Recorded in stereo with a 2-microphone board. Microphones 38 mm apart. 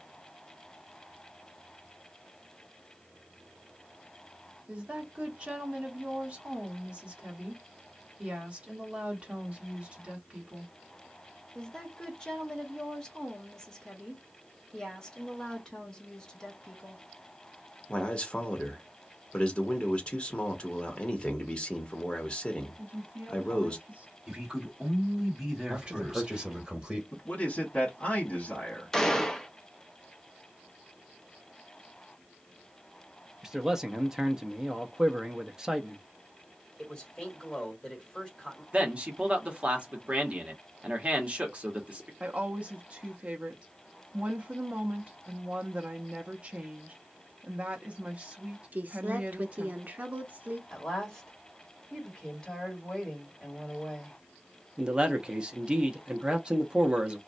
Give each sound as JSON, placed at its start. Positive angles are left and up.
{"t": 4.7, "sound": "a woman speaking", "side_deg": -30, "distance_m": 1.5}
{"t": 11.6, "sound": "a woman speaking", "side_deg": 20, "distance_m": 1.3}
{"t": 17.9, "sound": "a man speaking", "side_deg": 30, "distance_m": 1.0}
{"t": 22.8, "sound": "a woman speaking", "side_deg": -45, "distance_m": 1.2}
{"t": 24.3, "sound": "a man speaking", "side_deg": -5, "distance_m": 1.7}
{"t": 25.7, "sound": "a man speaking", "side_deg": -25, "distance_m": 1.0}
{"t": 27.1, "sound": "a man speaking", "side_deg": 35, "distance_m": 1.4}
{"t": 28.9, "sound": "a gunshot", "side_deg": 15, "distance_m": 0.6}
{"t": 33.4, "sound": "a man speaking", "side_deg": -10, "distance_m": 0.5}
{"t": 36.8, "sound": "a man speaking", "side_deg": 15, "distance_m": 1.6}
{"t": 38.7, "sound": "a man speaking", "side_deg": -30, "distance_m": 0.9}
{"t": 42.2, "sound": "a woman speaking", "side_deg": -30, "distance_m": 0.6}
{"t": 48.7, "sound": "a woman speaking", "side_deg": -40, "distance_m": 0.7}
{"t": 50.7, "sound": "a woman speaking", "side_deg": 15, "distance_m": 1.8}
{"t": 54.8, "sound": "a man speaking", "side_deg": -20, "distance_m": 0.6}